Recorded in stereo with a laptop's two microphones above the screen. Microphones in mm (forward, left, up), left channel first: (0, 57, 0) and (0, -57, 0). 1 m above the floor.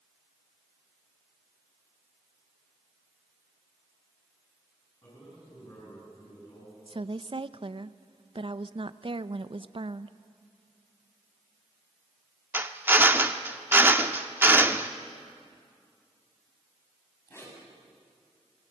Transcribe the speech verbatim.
So they say, Clara, but I was not there when it was burned.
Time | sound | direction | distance
5.0 | a man speaking | 40° left (ahead or behind) | 9.5 m
6.9 | a woman speaking | 50° right (ahead or behind) | 0.7 m
12.5 | a drill | 20° right (ahead or behind) | 0.8 m
17.3 | a zipper | 20° left (ahead or behind) | 8 m